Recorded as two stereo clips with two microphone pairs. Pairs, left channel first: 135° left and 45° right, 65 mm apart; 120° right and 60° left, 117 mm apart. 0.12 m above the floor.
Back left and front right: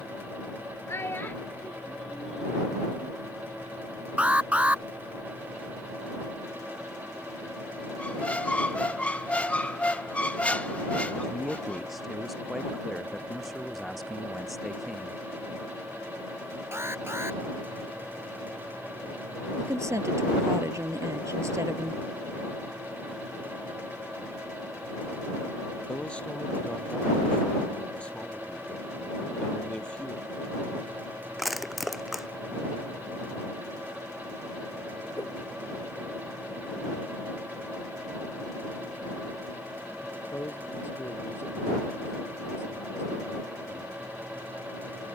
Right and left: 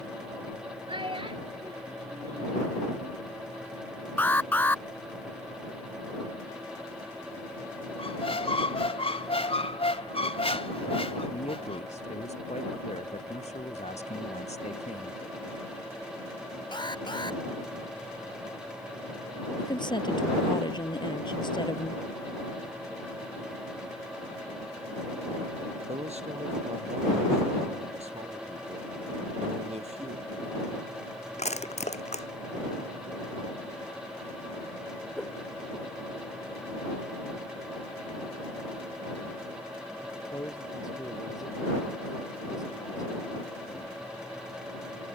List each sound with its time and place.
0.9 s a child speaking: 90° left; by 3.1 s 5° right
4.2 s an alarm: 70° right
8.0 s a squeak: 155° right
11.2 s a man speaking: 135° right
16.7 s an alarm: 85° right
19.6 s a woman speaking: 80° right
25.9 s a man speaking: 60° left
31.4 s crushing: 135° right
35.2 s a whoosh: 160° left
40.0 s a man speaking: straight behind